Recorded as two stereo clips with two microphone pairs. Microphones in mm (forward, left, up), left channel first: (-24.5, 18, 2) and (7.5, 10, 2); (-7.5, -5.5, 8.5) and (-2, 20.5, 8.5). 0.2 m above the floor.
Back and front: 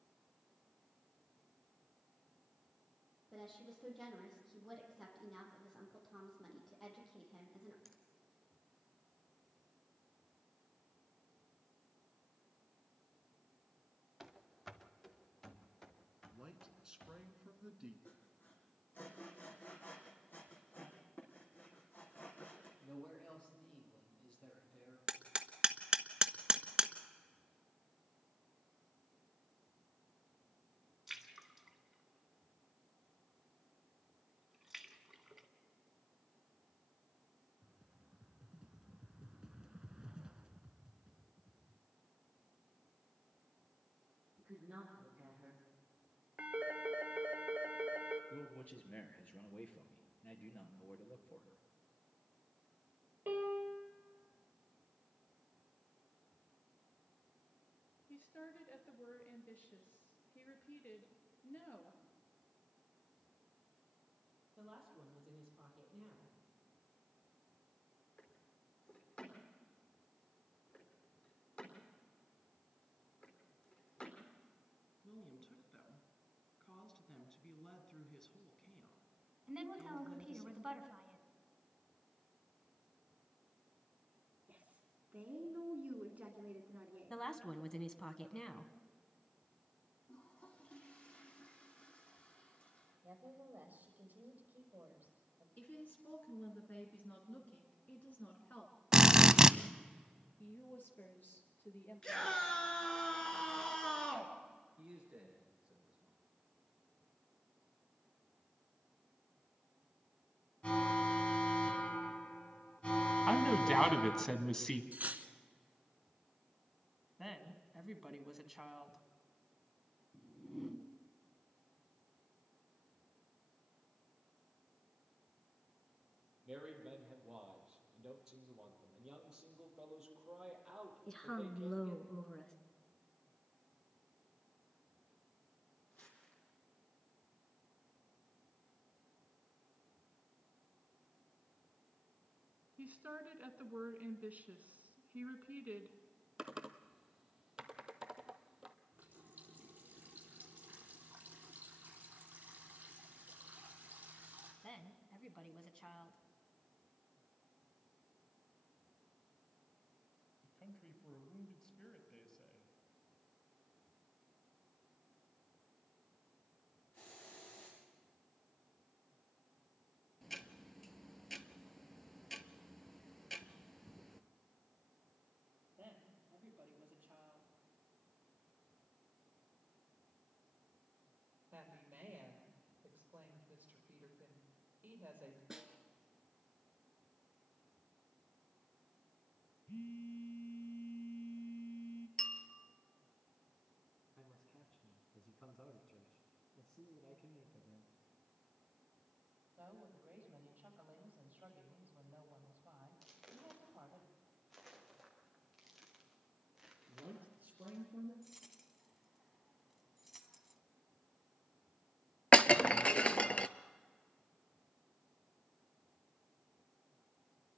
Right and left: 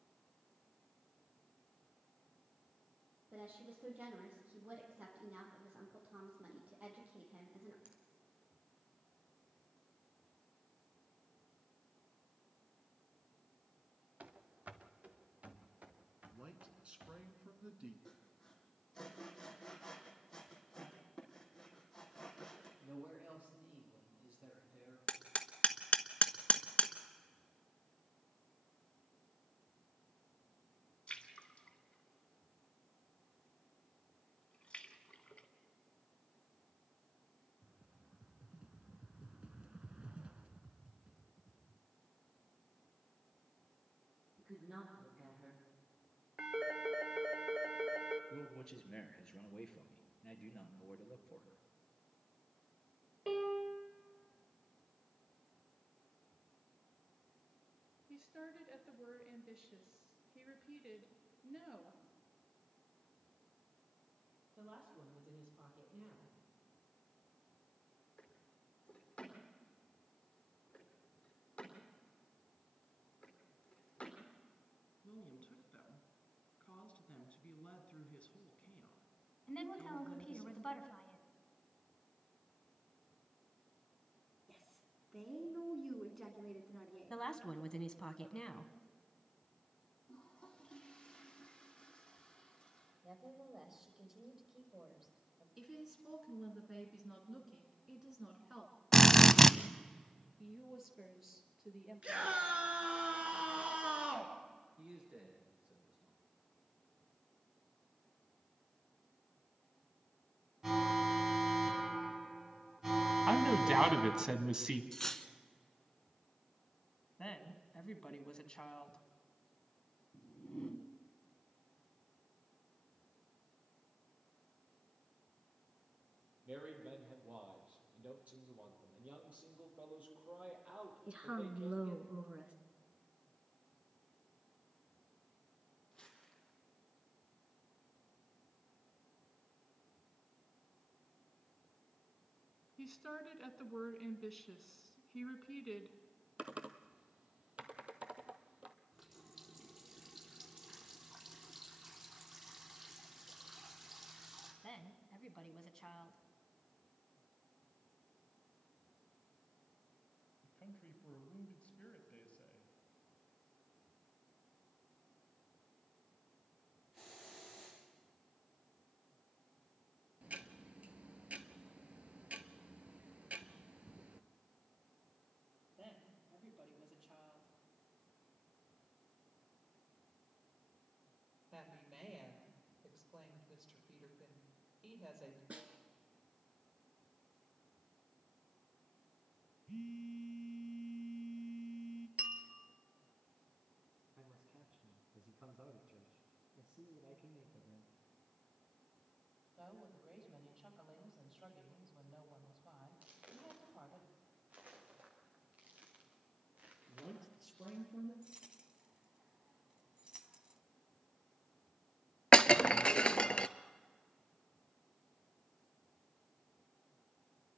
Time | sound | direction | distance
3.3 | a woman speaking | 80° left | 7 m
7.8 | a finger snap | 85° left | 2.0 m
14.2 | running footsteps | 70° left | 1.3 m
16.2 | a man speaking | 50° left | 3 m
18.1 | sawing | 175° right | 4 m
22.8 | a man speaking | 105° left | 8.5 m
25.1 | hammering | 75° right | 1.1 m
31.1 | a splash | 100° right | 1.9 m
37.6 | a rattle | 50° left | 0.6 m
44.4 | a woman speaking | 40° left | 6.5 m
46.4 | a phone ringing | 30° left | 2.0 m
48.3 | a man speaking | 170° right | 3 m
53.3 | a piano | straight ahead | 4 m
58.1 | a woman speaking | 145° left | 3.5 m
64.6 | a woman speaking | 70° left | 7.5 m
68.2 | a drawer | 145° right | 4 m
75.0 | a woman speaking | 125° right | 3 m
79.5 | a woman speaking | 70° right | 2 m
84.5 | a woman speaking | 15° right | 2.5 m
87.1 | a woman speaking | 145° right | 1.7 m
90.1 | a toilet flushing | 155° right | 5.5 m
93.0 | a woman speaking | 10° left | 6 m
95.6 | a woman speaking | 155° left | 2.5 m
98.9 | a drill | 60° right | 0.5 m
100.4 | a woman speaking | 150° left | 3 m
102.0 | a scream | 105° left | 3.5 m
104.8 | a man speaking | 45° left | 9.5 m
110.6 | an alarm | 140° left | 1.2 m
113.3 | a man speaking | 110° left | 1.4 m
114.9 | cutlery clinking | 30° right | 1.0 m
117.2 | a woman speaking | 95° right | 1.7 m
120.1 | a whoosh | 110° right | 1.2 m
126.5 | a man speaking | 55° left | 6 m
131.1 | a woman speaking | 100° left | 2.0 m
135.9 | crumpling | 170° right | 5.5 m
142.8 | a woman speaking | 15° right | 1.7 m
146.4 | typing on a keyboard | 50° left | 1.2 m
148.9 | a running tap | 10° left | 4.5 m
154.6 | a woman speaking | 155° right | 1.7 m
160.4 | a man speaking | 130° right | 3 m
166.9 | a hiss | 150° left | 10 m
170.2 | ticking | 85° left | 0.9 m
175.8 | a woman speaking | 20° left | 6 m
181.5 | a woman speaking | 10° left | 6 m
185.5 | a snare drum | 60° left | 2 m
189.7 | a phone buzzing | 170° left | 1.7 m
192.2 | a bell | 95° left | 1.3 m
194.2 | a man speaking | 105° left | 2 m
199.6 | a woman speaking | 15° left | 7.5 m
203.0 | footsteps | 85° left | 6 m
206.9 | a man speaking | straight ahead | 5.5 m
208.2 | keys jangling | 70° left | 1.2 m
212.3 | breaking glass | 145° right | 0.7 m